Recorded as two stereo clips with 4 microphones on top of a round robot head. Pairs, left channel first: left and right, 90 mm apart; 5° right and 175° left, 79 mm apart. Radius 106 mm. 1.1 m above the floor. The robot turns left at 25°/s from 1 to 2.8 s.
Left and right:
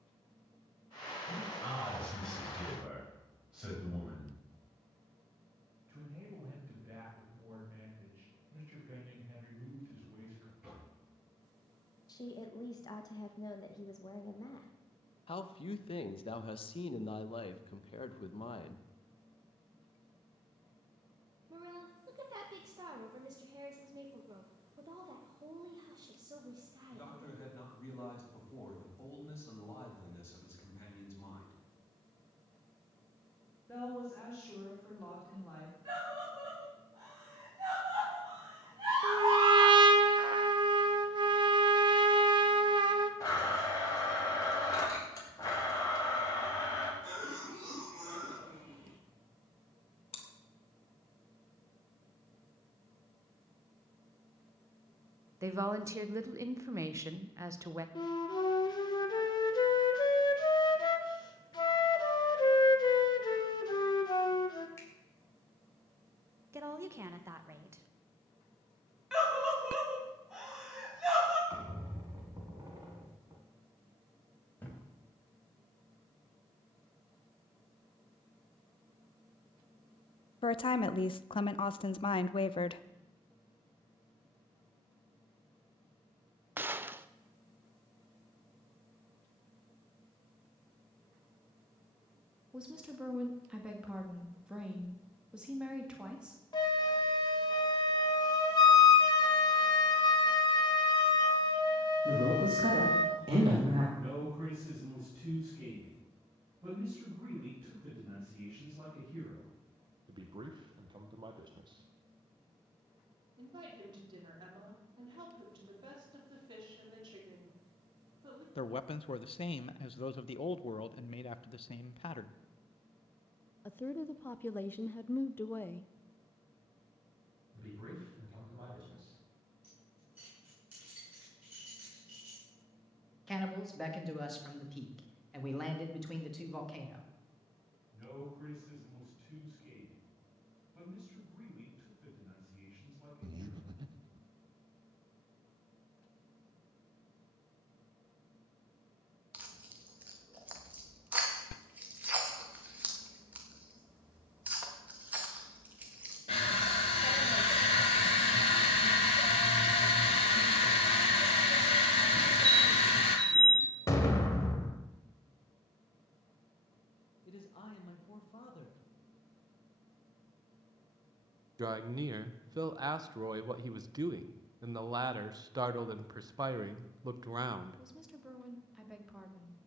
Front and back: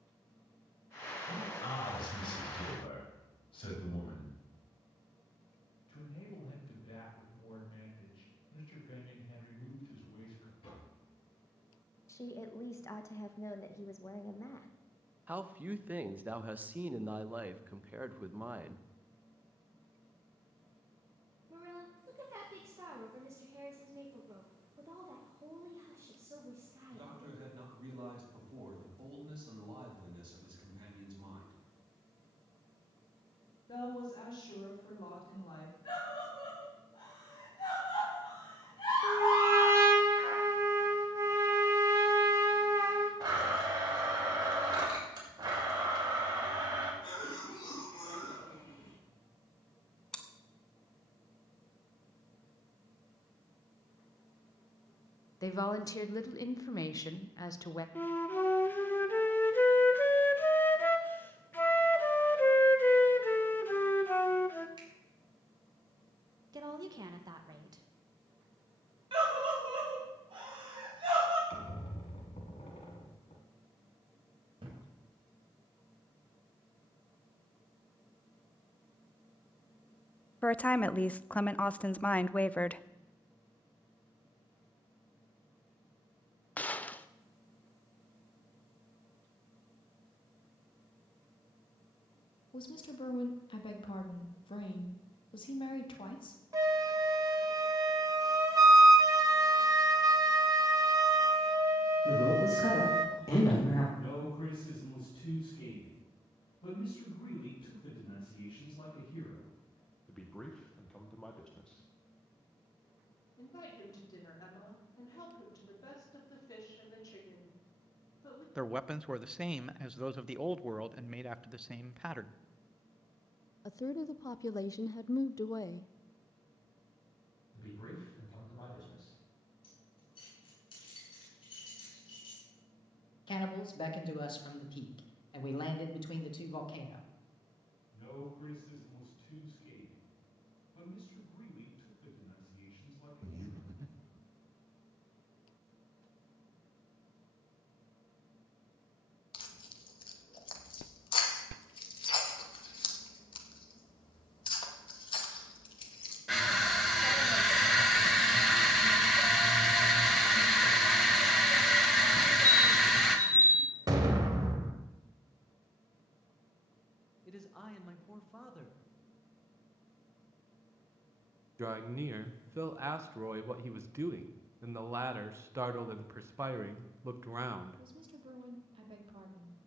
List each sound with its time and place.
1.3 s a man speaking: 30° left, 7 m; by 4.3 s 10° right, 7 m
5.9 s a man speaking: 20° right, 4.5 m
10.6 s knocking: 10° right, 9 m
12.1 s a woman speaking: 45° left, 1.8 m
15.3 s a man speaking: 105° left, 0.9 m
21.5 s a woman speaking: 135° right, 1.6 m
26.9 s a man speaking: 150° left, 5.5 m
33.7 s a woman speaking: 5° left, 3 m
35.9 s a scream: 40° right, 6.5 m
39.0 s a trumpet: 120° right, 0.7 m
43.2 s a blender: 145° left, 4.5 m
47.0 s a cough: 40° right, 6.5 m
50.1 s chewing: 75° left, 1.2 m
55.4 s a woman speaking: 40° right, 1.1 m
58.0 s a flute: 60° left, 1.2 m
64.8 s a finger snap: 150° left, 2.5 m
66.5 s a woman speaking: 150° right, 1.4 m
69.1 s a scream: 175° right, 5.5 m
71.5 s a squeak: 25° right, 1.5 m
74.6 s a thud: 160° left, 3.5 m
80.4 s a woman speaking: 70° left, 0.6 m
86.6 s a gunshot: 55° right, 0.6 m
92.5 s a woman speaking: 10° right, 1.9 m
96.5 s a flute: 130° left, 2 m
102.0 s a man speaking: 50° right, 3 m
103.9 s a man speaking: 25° right, 7 m
110.1 s a man speaking: 85° right, 1.2 m
113.4 s a woman speaking: 50° right, 3.5 m
118.5 s a man speaking: 95° left, 0.6 m
123.7 s a woman speaking: 30° left, 0.5 m
127.5 s a man speaking: 50° right, 7 m
129.6 s keys jangling: 20° right, 8 m
133.3 s a man speaking: straight ahead, 2.0 m
137.9 s a man speaking: 10° right, 6.5 m
143.2 s breathing: 130° right, 0.7 m
149.3 s tearing paper: 15° right, 1.4 m
156.3 s crushing: 85° left, 1.2 m
162.2 s a fire alarm: 65° right, 1.8 m
163.9 s an explosion: 140° left, 1.3 m
167.2 s a man speaking: 80° left, 1.6 m
171.6 s a man speaking: 130° right, 0.8 m
177.8 s a woman speaking: 175° right, 2 m